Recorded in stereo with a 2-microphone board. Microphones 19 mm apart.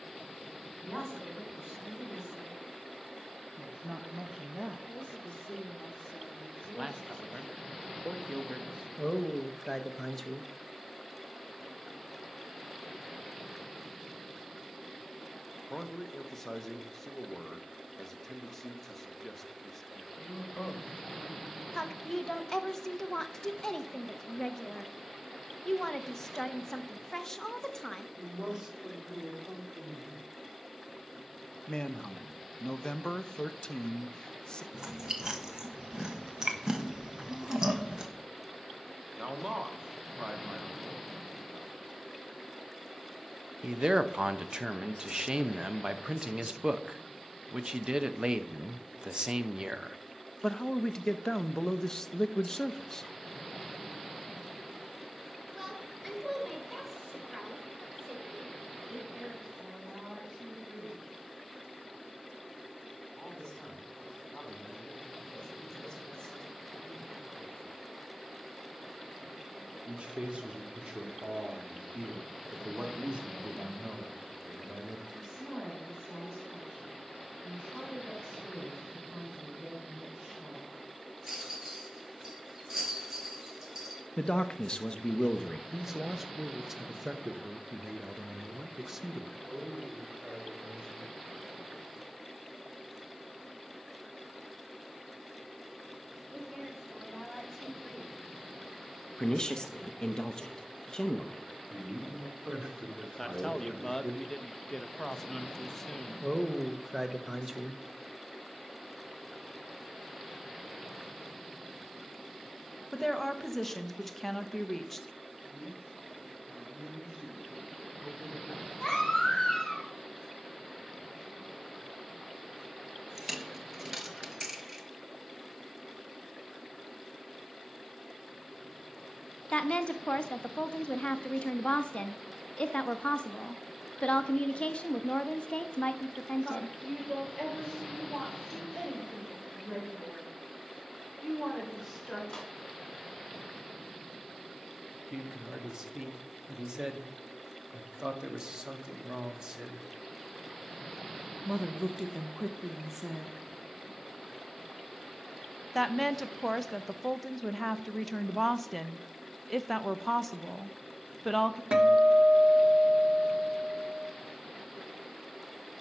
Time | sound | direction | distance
0.8 | a woman speaking | 10° right (ahead or behind) | 3.5 m
3.6 | a woman speaking | 25° right (ahead or behind) | 0.6 m
4.9 | a woman speaking | 60° left (ahead or behind) | 1.2 m
6.6 | a man speaking | 15° right (ahead or behind) | 1.0 m
9.0 | a man speaking | 10° left (ahead or behind) | 0.8 m
15.7 | a man speaking | 15° left (ahead or behind) | 0.9 m
20.2 | a woman speaking | 70° left (ahead or behind) | 1.2 m
21.7 | a woman speaking | 20° left (ahead or behind) | 0.8 m
28.2 | a woman speaking | 30° right (ahead or behind) | 2.5 m
31.7 | a man speaking | 40° left (ahead or behind) | 0.6 m
34.7 | chewing | 35° right (ahead or behind) | 1.2 m
39.2 | a man speaking | 40° right (ahead or behind) | 1.2 m
43.6 | a man speaking | 45° right (ahead or behind) | 0.6 m
50.4 | a man speaking | 25° left (ahead or behind) | 0.5 m
55.5 | a woman speaking | 15° right (ahead or behind) | 3 m
58.9 | a woman speaking | 65° right (ahead or behind) | 6 m
63.2 | a man speaking | 35° left (ahead or behind) | 3.5 m
69.9 | a man speaking | 70° right (ahead or behind) | 1.6 m
75.1 | a woman speaking | 35° right (ahead or behind) | 3.5 m
81.3 | a rattle | 20° right (ahead or behind) | 4 m
84.2 | a man speaking | 45° left (ahead or behind) | 0.5 m
85.7 | a man speaking | 20° right (ahead or behind) | 0.6 m
89.4 | a man speaking | 55° right (ahead or behind) | 4 m
96.3 | a woman speaking | 10° right (ahead or behind) | 2.5 m
99.2 | a woman speaking | 35° left (ahead or behind) | 0.7 m
101.7 | a man speaking | 75° right (ahead or behind) | 2 m
103.2 | a man speaking | 15° left (ahead or behind) | 0.7 m
106.2 | a man speaking | 20° right (ahead or behind) | 0.9 m
112.9 | a woman speaking | 10° left (ahead or behind) | 0.9 m
115.4 | a woman speaking | 25° right (ahead or behind) | 5 m
118.8 | a baby crying | 25° left (ahead or behind) | 4.5 m
123.2 | a dropped coin | 15° right (ahead or behind) | 1.1 m
129.5 | a woman speaking | 65° left (ahead or behind) | 0.7 m
136.4 | a woman speaking | 15° right (ahead or behind) | 4 m
142.3 | a snare drum | 25° left (ahead or behind) | 2.5 m
145.1 | a man speaking | 35° right (ahead or behind) | 1.2 m
151.4 | a woman speaking | 20° right (ahead or behind) | 0.8 m
155.8 | a woman speaking | 5° left (ahead or behind) | 0.5 m
161.7 | a guitar | 40° right (ahead or behind) | 0.8 m